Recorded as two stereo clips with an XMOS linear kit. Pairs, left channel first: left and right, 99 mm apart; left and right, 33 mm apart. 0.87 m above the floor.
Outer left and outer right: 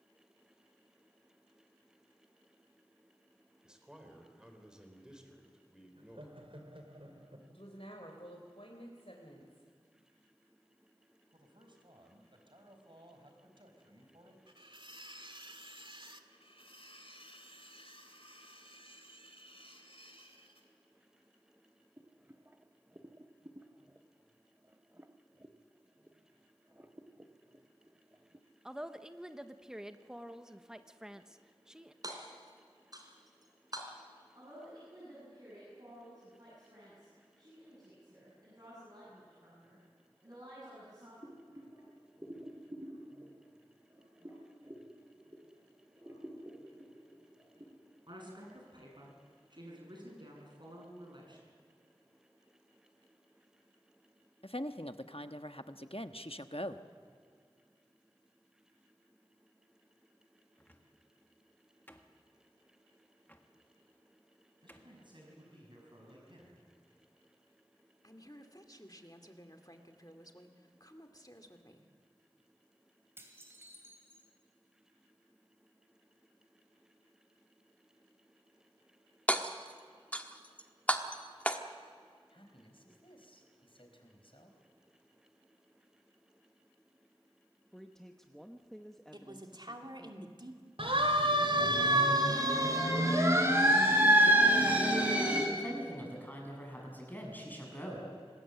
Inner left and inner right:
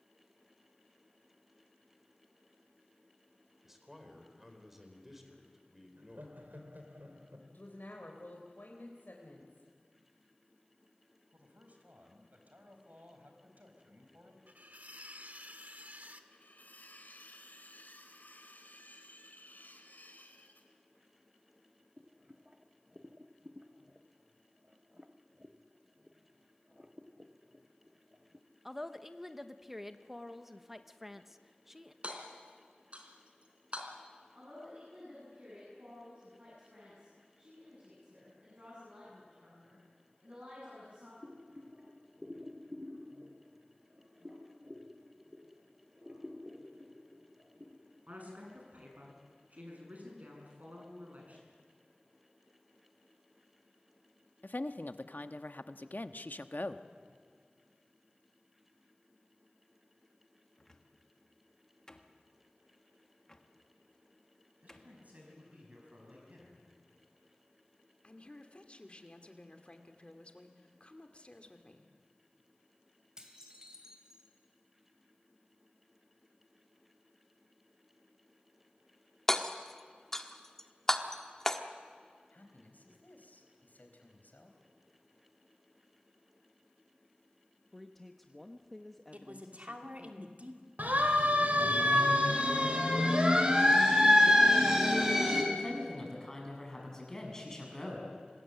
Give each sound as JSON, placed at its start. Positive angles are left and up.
{"t": 3.6, "sound": "a man speaking", "side_deg": -5, "distance_m": 4.0}
{"t": 6.0, "sound": "laughter", "side_deg": -70, "distance_m": 4.0}
{"t": 7.5, "sound": "a woman speaking", "side_deg": 85, "distance_m": 3.0}
{"t": 11.3, "sound": "a man speaking", "side_deg": -55, "distance_m": 4.0}
{"t": 14.5, "sound": "cutlery clinking", "side_deg": -60, "distance_m": 1.6}
{"t": 16.3, "sound": "cutlery clinking", "side_deg": 75, "distance_m": 3.0}
{"t": 22.0, "sound": "boiling", "side_deg": -20, "distance_m": 0.9}
{"t": 28.6, "sound": "a woman speaking", "side_deg": -5, "distance_m": 0.9}
{"t": 32.0, "sound": "hammering", "side_deg": -40, "distance_m": 3.5}
{"t": 34.4, "sound": "a woman speaking", "side_deg": -40, "distance_m": 9.0}
{"t": 41.2, "sound": "boiling", "side_deg": -30, "distance_m": 6.0}
{"t": 48.1, "sound": "a woman speaking", "side_deg": -50, "distance_m": 7.5}
{"t": 54.4, "sound": "a woman speaking", "side_deg": 75, "distance_m": 1.1}
{"t": 60.6, "sound": "a cupboard door", "side_deg": 20, "distance_m": 1.6}
{"t": 64.6, "sound": "a man speaking", "side_deg": -55, "distance_m": 5.5}
{"t": 68.0, "sound": "a woman speaking", "side_deg": 40, "distance_m": 2.0}
{"t": 73.2, "sound": "dishes clattering", "side_deg": -25, "distance_m": 3.0}
{"t": 79.3, "sound": "hammering", "side_deg": 15, "distance_m": 1.3}
{"t": 82.3, "sound": "a man speaking", "side_deg": 65, "distance_m": 4.0}
{"t": 87.7, "sound": "a man speaking", "side_deg": 5, "distance_m": 1.0}
{"t": 89.1, "sound": "a man speaking", "side_deg": -50, "distance_m": 2.5}
{"t": 90.8, "sound": "a siren", "side_deg": -70, "distance_m": 3.0}
{"t": 95.5, "sound": "a woman speaking", "side_deg": 20, "distance_m": 7.0}